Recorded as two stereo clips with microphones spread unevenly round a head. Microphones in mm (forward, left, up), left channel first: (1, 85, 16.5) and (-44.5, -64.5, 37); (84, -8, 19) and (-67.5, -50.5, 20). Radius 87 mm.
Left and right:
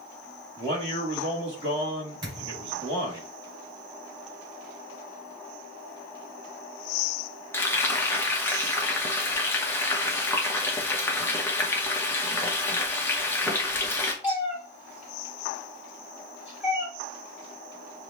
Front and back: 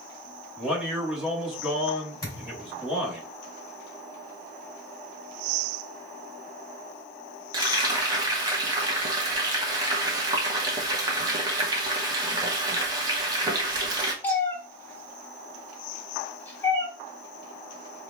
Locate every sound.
0.6 s a man speaking: 75° right, 2.5 m
2.2 s a thud: 50° right, 2.5 m
7.5 s frying: 150° left, 0.7 m
14.2 s a cat meowing: 50° right, 1.0 m